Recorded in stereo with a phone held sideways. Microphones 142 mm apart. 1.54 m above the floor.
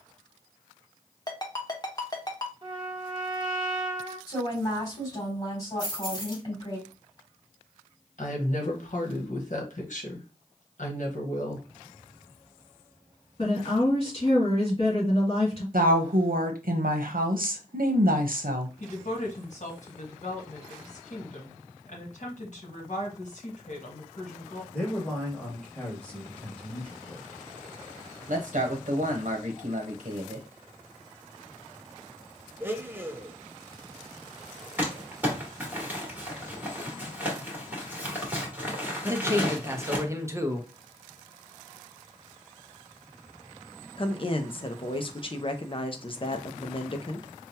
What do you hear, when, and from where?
1.3 s a ringtone: 30° left (ahead or behind), 0.9 m
2.6 s a trumpet: 35° right (ahead or behind), 1.4 m
4.3 s a woman speaking: 25° left (ahead or behind), 3.5 m
5.8 s keys jangling: 35° left (ahead or behind), 3 m
8.2 s a woman speaking: 60° left (ahead or behind), 1.3 m
13.4 s a woman speaking: 40° left (ahead or behind), 2.5 m
15.7 s a woman speaking: 80° right, 0.9 m
18.8 s a woman speaking: 55° left (ahead or behind), 1.5 m
24.7 s a man speaking: 10° left (ahead or behind), 2.5 m
28.3 s a man speaking: 60° right (ahead or behind), 0.8 m
32.6 s a blender: 15° right (ahead or behind), 0.5 m
34.8 s crumpling: 15° right (ahead or behind), 1.4 m
39.0 s a man speaking: 20° right (ahead or behind), 0.7 m
44.0 s a woman speaking: 40° left (ahead or behind), 0.6 m